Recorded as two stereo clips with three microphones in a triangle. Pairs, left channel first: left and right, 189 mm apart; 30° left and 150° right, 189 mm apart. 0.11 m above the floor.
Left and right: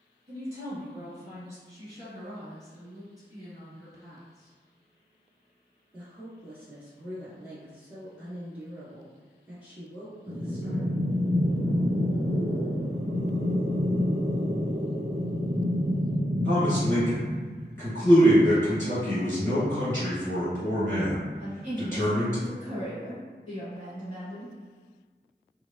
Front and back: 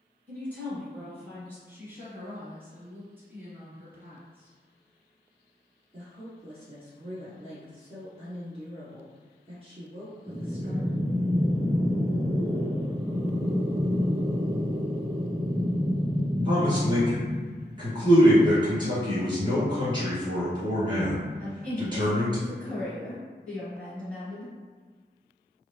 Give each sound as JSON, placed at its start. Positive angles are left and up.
{"t": 0.3, "sound": "a woman speaking", "azimuth_deg": -35, "distance_m": 1.7}
{"t": 1.7, "sound": "a woman speaking", "azimuth_deg": 140, "distance_m": 1.7}
{"t": 5.9, "sound": "a woman speaking", "azimuth_deg": -165, "distance_m": 1.9}
{"t": 10.3, "sound": "breathing", "azimuth_deg": -70, "distance_m": 1.7}
{"t": 16.4, "sound": "a man speaking", "azimuth_deg": 160, "distance_m": 1.9}
{"t": 21.4, "sound": "a woman speaking", "azimuth_deg": 105, "distance_m": 1.8}